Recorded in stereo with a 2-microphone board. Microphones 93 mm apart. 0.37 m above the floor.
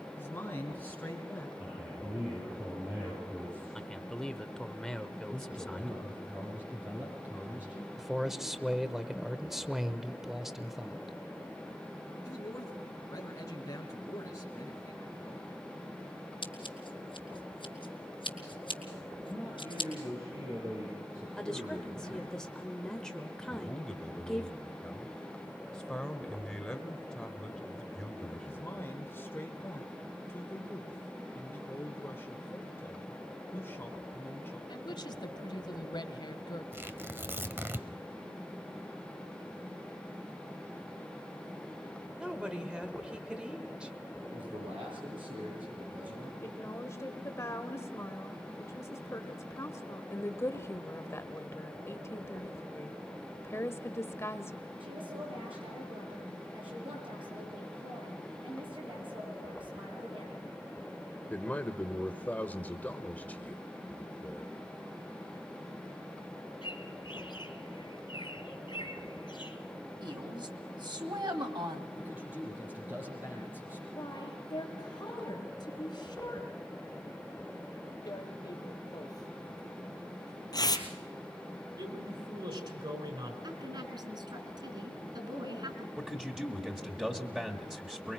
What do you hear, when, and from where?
0.2 s a man speaking: 20° left (ahead or behind), 3.5 m; by 1.5 s 15° left (ahead or behind), 5 m
1.6 s a man speaking: 25° right (ahead or behind), 9.5 m
3.7 s a man speaking: 5° left (ahead or behind), 0.9 m
5.3 s a man speaking: 15° right (ahead or behind), 9 m
8.0 s a man speaking: 5° right (ahead or behind), 0.9 m
12.2 s a man speaking: 30° left (ahead or behind), 4 m
16.4 s scissors: 60° left (ahead or behind), 4 m
19.2 s a man speaking: 35° right (ahead or behind), 6.5 m
21.4 s a woman speaking: 5° left (ahead or behind), 1.0 m
23.5 s a man speaking: 5° left (ahead or behind), 1.8 m
28.4 s a man speaking: 25° left (ahead or behind), 1.2 m
34.7 s a woman speaking: 55° left (ahead or behind), 1.6 m
36.7 s tearing paper: 25° right (ahead or behind), 0.9 m
42.2 s a woman speaking: 10° right (ahead or behind), 1.5 m
44.2 s a man speaking: 65° right (ahead or behind), 10 m
46.4 s a woman speaking: 30° left (ahead or behind), 1.4 m
50.1 s a woman speaking: 30° left (ahead or behind), 1.2 m
54.8 s a woman speaking: 65° right (ahead or behind), 8.5 m
61.3 s a man speaking: 20° left (ahead or behind), 1.0 m
66.6 s a bird: 60° left (ahead or behind), 2.5 m
70.0 s a woman speaking: 50° right (ahead or behind), 2.5 m
72.0 s a man speaking: 20° right (ahead or behind), 9.5 m
73.9 s a woman speaking: 35° left (ahead or behind), 4 m
78.1 s tearing paper: 45° left (ahead or behind), 2 m
81.8 s a man speaking: 60° right (ahead or behind), 4.5 m
83.4 s a woman speaking: 50° right (ahead or behind), 4.5 m
86.0 s a man speaking: 10° right (ahead or behind), 1.5 m